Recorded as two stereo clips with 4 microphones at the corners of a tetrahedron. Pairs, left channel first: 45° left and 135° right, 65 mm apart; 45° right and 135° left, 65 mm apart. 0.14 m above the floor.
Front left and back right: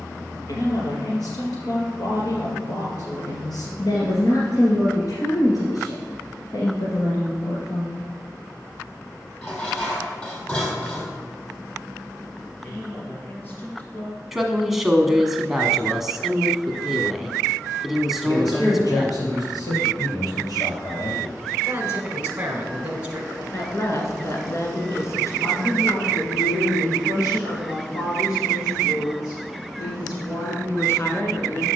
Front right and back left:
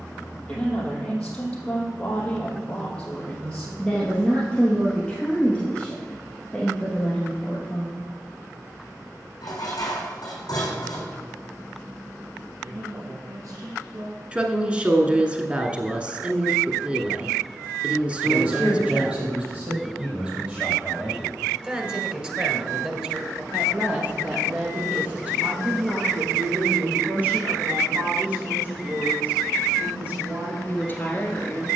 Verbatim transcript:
Another instant got body on box rings. That was not till your return to the ship that you put the letter in the portfolio. Shrugging his shoulders, he bowed to us and moved quickly away, hitting the stones on his Jameson used the stick that he was when shot by Andrew. Scientific experiment will demonstrate that. At last, that led to this. I could not get rid of the impression of my father's first words. It was why you were tired,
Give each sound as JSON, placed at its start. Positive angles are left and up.
{"t": 0.5, "sound": "a woman speaking", "azimuth_deg": 30, "distance_m": 4.0}
{"t": 3.8, "sound": "a woman speaking", "azimuth_deg": 25, "distance_m": 2.0}
{"t": 9.4, "sound": "dishes clattering", "azimuth_deg": -25, "distance_m": 4.0}
{"t": 12.6, "sound": "a woman speaking", "azimuth_deg": 100, "distance_m": 3.5}
{"t": 14.3, "sound": "a woman speaking", "azimuth_deg": 145, "distance_m": 1.1}
{"t": 18.2, "sound": "a man speaking", "azimuth_deg": 65, "distance_m": 4.5}
{"t": 21.6, "sound": "a man speaking", "azimuth_deg": 180, "distance_m": 1.4}
{"t": 23.5, "sound": "a woman speaking", "azimuth_deg": 75, "distance_m": 2.5}
{"t": 25.4, "sound": "a woman speaking", "azimuth_deg": 80, "distance_m": 3.5}
{"t": 30.7, "sound": "a woman speaking", "azimuth_deg": 5, "distance_m": 1.8}